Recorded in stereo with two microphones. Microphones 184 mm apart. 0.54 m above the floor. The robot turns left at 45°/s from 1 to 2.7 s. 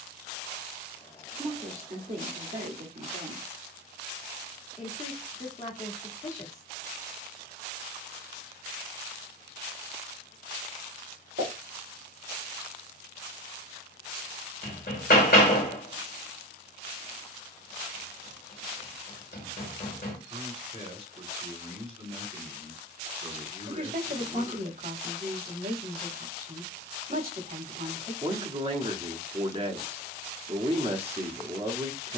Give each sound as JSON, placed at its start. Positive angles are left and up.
{"t": 1.4, "sound": "a woman speaking", "azimuth_deg": -35, "distance_m": 1.1}
{"t": 4.8, "sound": "a woman speaking", "side_deg": 45, "distance_m": 1.6}
{"t": 11.4, "sound": "a pop", "side_deg": -75, "distance_m": 2.0}
{"t": 14.6, "sound": "hammering", "side_deg": 55, "distance_m": 1.6}
{"t": 20.3, "sound": "a man speaking", "side_deg": -35, "distance_m": 2.5}
{"t": 23.7, "sound": "a woman speaking", "side_deg": -50, "distance_m": 2.5}
{"t": 28.2, "sound": "a man speaking", "side_deg": -35, "distance_m": 0.9}